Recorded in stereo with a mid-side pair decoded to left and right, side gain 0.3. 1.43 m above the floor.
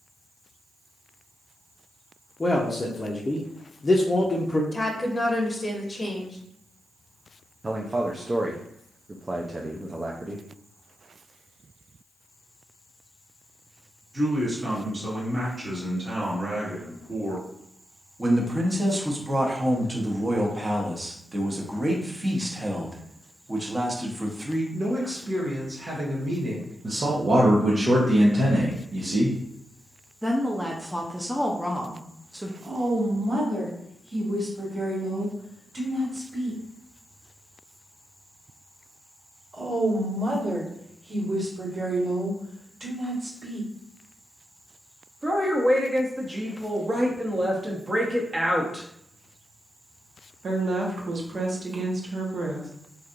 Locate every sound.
2.4 s a man speaking: 30° left, 0.6 m
4.7 s a woman speaking: 20° left, 0.9 m
7.6 s a man speaking: 30° right, 0.5 m
14.1 s a man speaking: 35° right, 1.3 m
18.2 s a man speaking: 30° right, 1.0 m
24.7 s a man speaking: 50° right, 0.9 m
26.8 s a man speaking: 55° right, 0.9 m
30.2 s a woman speaking: 5° right, 0.6 m
32.6 s a woman speaking: 60° right, 1.9 m
39.5 s a woman speaking: 65° right, 1.7 m
45.2 s a woman speaking: 35° right, 1.1 m
50.4 s a woman speaking: 65° right, 1.0 m